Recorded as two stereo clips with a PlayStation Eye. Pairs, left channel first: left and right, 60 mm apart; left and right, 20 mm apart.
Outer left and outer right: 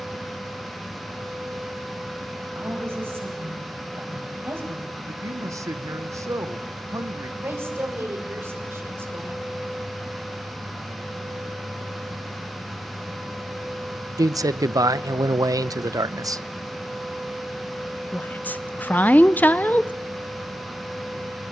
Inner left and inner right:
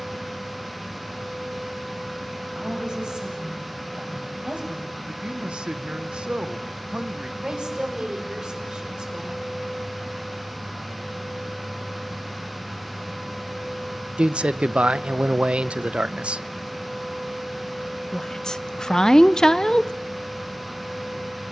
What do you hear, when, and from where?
2.5 s a woman speaking: 40° right (ahead or behind), 8 m
5.1 s a man speaking: 60° right (ahead or behind), 1.1 m
7.4 s a woman speaking: 45° right (ahead or behind), 5 m
14.2 s a man speaking: 75° right (ahead or behind), 0.5 m
18.1 s a woman speaking: 30° left (ahead or behind), 0.7 m